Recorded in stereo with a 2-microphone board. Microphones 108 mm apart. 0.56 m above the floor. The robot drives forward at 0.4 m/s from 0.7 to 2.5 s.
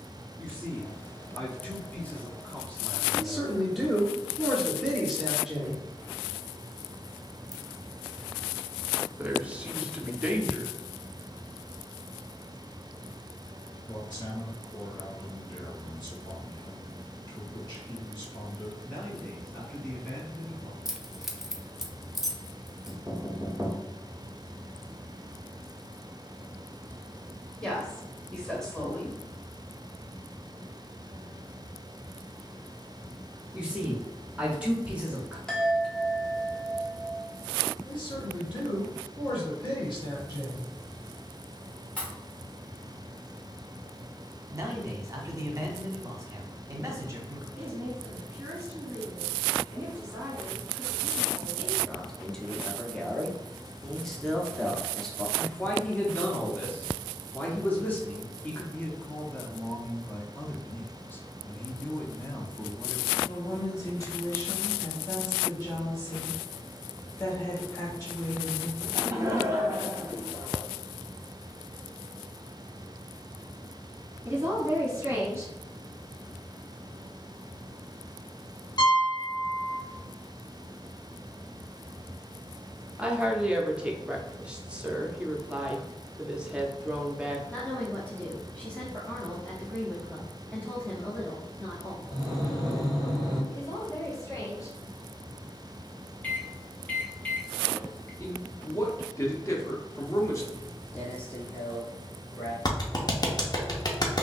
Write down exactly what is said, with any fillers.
You see, I have two pieces of cups left. I certainly do. Where's the biddy sack, Jenny? There seems to be danger. Well, examine the court out in the evidence upon him, to which he responded. Nine days after the abandonment of Yes, he said slowly. You see, I have two pieces of cup. I certainly do. Where's the pity, snapped Jenny? Nine days after the abandonment of Moscow, a messenger from is made from the purest ingredients, and if desired, it could dropped into the upper gallery. He still felt as far. And why he had done all this, why he was listening, he could be called that longing by other names, and he knew it now for what it was. The woman's intuition, and thus the jealousy that had actuated him. It is all very strange. I hardly ever take breakfast, sir, he replied, with his head thrown back. Not knowing what to do, she sent for Arnold at the Greenwood Club and told him a little, not all. It is all very strange. In what did it differ from Rumiston? Denniston Hill, Brett.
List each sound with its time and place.
0.4 s a man speaking: 15° left (ahead or behind), 1.1 m
3.1 s a man speaking: centre (ahead or behind), 0.9 m
7.5 s a ringtone: centre (ahead or behind), 0.5 m
9.2 s a man speaking: 10° right (ahead or behind), 0.7 m
13.9 s a man speaking: 45° left (ahead or behind), 1.7 m
18.8 s a man speaking: 5° left (ahead or behind), 1.5 m
20.9 s keys jangling: 5° right (ahead or behind), 0.6 m
22.9 s knocking: 5° left (ahead or behind), 1.4 m
27.6 s a woman speaking: 10° left (ahead or behind), 1.9 m
33.5 s a man speaking: 10° right (ahead or behind), 0.8 m
35.5 s a chime: 5° left (ahead or behind), 0.8 m
37.9 s a man speaking: 50° left (ahead or behind), 1.9 m
42.0 s a pop: 10° left (ahead or behind), 1.4 m
44.5 s a man speaking: 30° right (ahead or behind), 1.0 m
47.5 s a woman speaking: 20° right (ahead or behind), 1.5 m
51.9 s a man speaking: 5° left (ahead or behind), 0.7 m
55.4 s a man speaking: 15° left (ahead or behind), 0.8 m
58.7 s a man speaking: 20° left (ahead or behind), 0.7 m
63.3 s a woman speaking: 30° left (ahead or behind), 1.7 m
68.8 s laughter: 30° right (ahead or behind), 0.9 m
74.2 s a woman speaking: 25° right (ahead or behind), 1.3 m
78.8 s a piano: 45° left (ahead or behind), 1.6 m
83.0 s a woman speaking: 10° right (ahead or behind), 0.6 m
87.5 s a woman speaking: 15° left (ahead or behind), 0.8 m
92.1 s breathing: 50° left (ahead or behind), 1.5 m
93.5 s a woman speaking: 35° left (ahead or behind), 1.2 m
96.2 s a microwave: 15° left (ahead or behind), 0.7 m
98.2 s a man speaking: 30° left (ahead or behind), 1.0 m
100.5 s footsteps: 10° left (ahead or behind), 0.6 m; by 102.5 s 15° left (ahead or behind), 2.5 m
102.7 s a clap: 40° left (ahead or behind), 0.7 m